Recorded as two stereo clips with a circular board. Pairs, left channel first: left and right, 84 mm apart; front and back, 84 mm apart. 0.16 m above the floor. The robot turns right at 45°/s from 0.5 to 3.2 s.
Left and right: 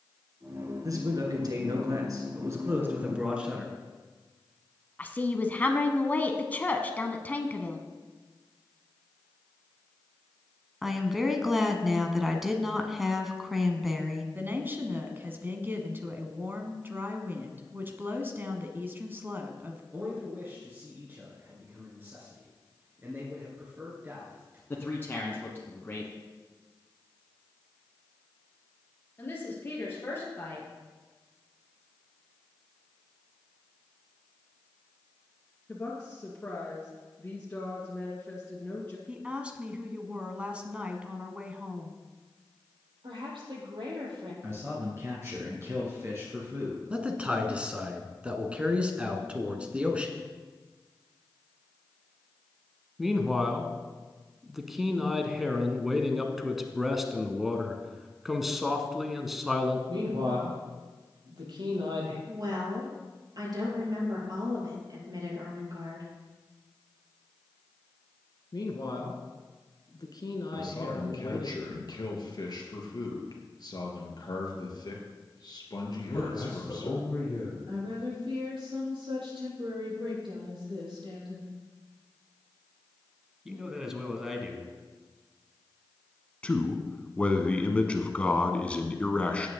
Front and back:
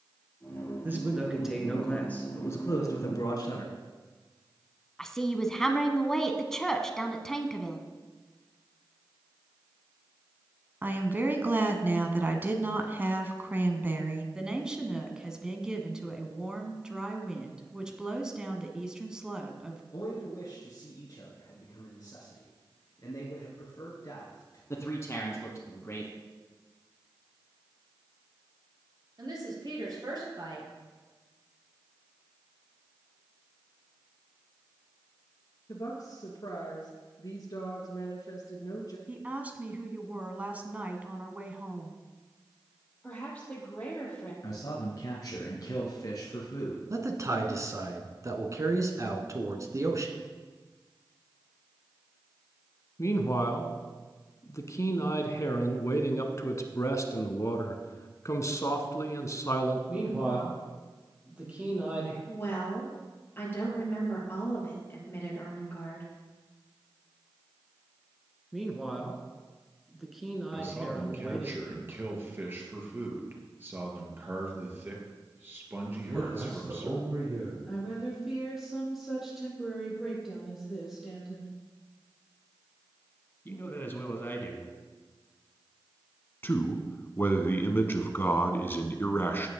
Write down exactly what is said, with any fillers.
This window contained no glass, but was closed with a broad shutter. I see you was hammering away at the church down at Tankerville. I am very glad now that I did not have cranberry. The name Chinook has been given to a warm, dry wind which blows down the eastern slope of Only their wish to see each other had become a necessity, and they would have preferred death. The three Terrans looked at him gravely. And this is Peter's first fight. To Buck's surprise, these dogs manifested no joy. He asked me who you were last night on our way home. Perhaps the greater friend. I saw them capture and kill fish for food. Let the tide decide. That will carry us out towards the ocean. Meanwhile, the keen-eyed heron wading up to its breast in the water comes softly and silently. Meanwhile, the keen-eyed... Well, I don't remember all of it, admitted Ermengarde. Meanwhile, the keen-eyed I saw them capture and kill fish for food. Saw them carve the thick, spongy hearts from stone. I rather feared some such temporary breakdown as this, Danton. You know that as well as I do. Two, whether the image of God is an irrational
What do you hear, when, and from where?
0.8 s a man speaking: 125° right, 2.5 m; by 3.8 s 15° right, 2.5 m
5.0 s a woman speaking: 75° left, 1.0 m
10.8 s a woman speaking: 175° right, 1.1 m
14.3 s a woman speaking: 110° right, 1.2 m
19.9 s a man speaking: 30° right, 3 m
24.7 s a man speaking: 35° left, 1.4 m
29.2 s a woman speaking: 150° left, 4 m
35.7 s a woman speaking: 20° left, 2 m
39.1 s a woman speaking: 145° right, 1.1 m
43.0 s a woman speaking: 75° right, 4 m
44.4 s a man speaking: 40° right, 2.5 m
46.9 s a man speaking: 160° right, 1.5 m
53.0 s a man speaking: 5° right, 1.3 m
59.9 s a man speaking: 110° right, 5 m
62.3 s a woman speaking: 60° right, 4.5 m
68.5 s a man speaking: 95° left, 1.9 m
70.5 s a man speaking: 120° left, 3 m
75.9 s a man speaking: 155° left, 3.5 m
77.7 s a woman speaking: 95° right, 6 m
83.5 s a man speaking: 15° right, 1.5 m
86.4 s a man speaking: 30° left, 1.1 m